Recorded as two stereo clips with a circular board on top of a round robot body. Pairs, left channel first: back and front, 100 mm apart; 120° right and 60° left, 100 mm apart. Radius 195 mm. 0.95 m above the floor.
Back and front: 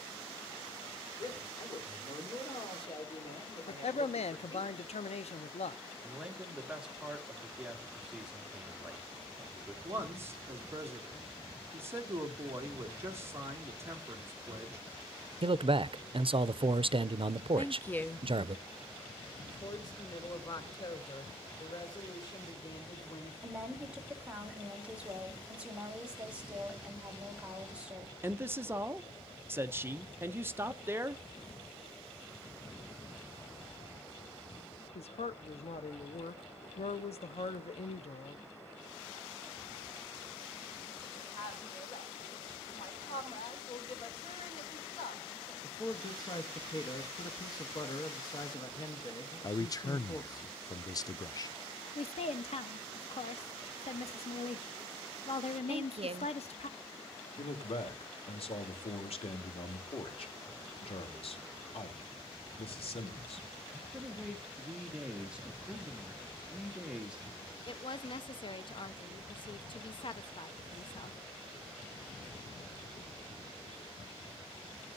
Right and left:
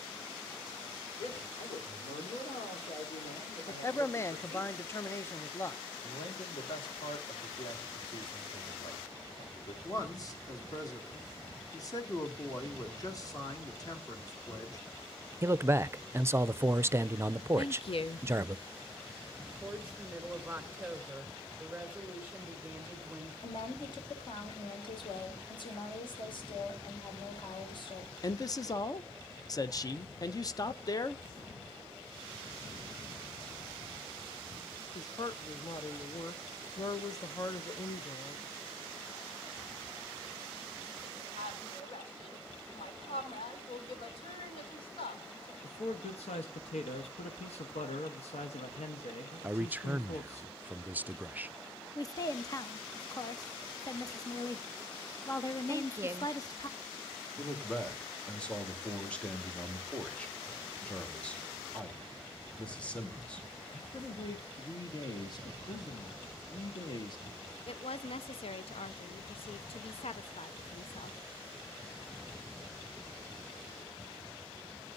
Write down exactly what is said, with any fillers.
Everman combined determination with luck. And landing the best part of the theatrical season came to light. But once, as president, he said to a boy who had just signed the temperance pledge. He looked back and saw the four standing on the porch. Thank you. Jarwood. Towards the middle of October, the resolution began to dwindle. And then he took the crown and went his way, and Sir Marius lay still and had no power to stir. And this is all? Said she. And you stopped there? His heart was not in the work, nor was the heart of the angel. Four good-sized potatoes, put a piece of butter of the size of a hen's egg. I return now from this digression. We stay in town, of course, said Missus Morley, while there remains the slightest part. He looked back and saw the four standing on the porch. Charles, Ida, Missus Simmons. Could have waited three days, a prisoner, three days. It was necessary to Arthur, he perceived, to be satisfied with himself.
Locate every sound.
1.2 s a man speaking: 135° right, 4 m
3.7 s a man speaking: 175° left, 0.6 m
6.0 s a man speaking: 80° right, 2.5 m
9.8 s a man speaking: 65° right, 2.5 m
15.4 s a man speaking: straight ahead, 0.7 m
17.6 s a woman speaking: 110° right, 1.0 m
19.4 s a woman speaking: 140° left, 3 m
23.4 s a woman speaking: 80° right, 3.5 m
28.2 s a man speaking: 70° right, 0.8 m
35.0 s a woman speaking: 175° right, 1.0 m
41.0 s a woman speaking: 150° right, 7.5 m
45.6 s a man speaking: 130° right, 1.3 m
49.4 s a man speaking: 130° left, 0.5 m
52.0 s a woman speaking: 175° right, 1.2 m
55.7 s a woman speaking: 5° right, 0.8 m
57.4 s a man speaking: 160° left, 2.5 m
63.7 s a man speaking: 80° right, 1.8 m
67.7 s a woman speaking: 140° right, 1.0 m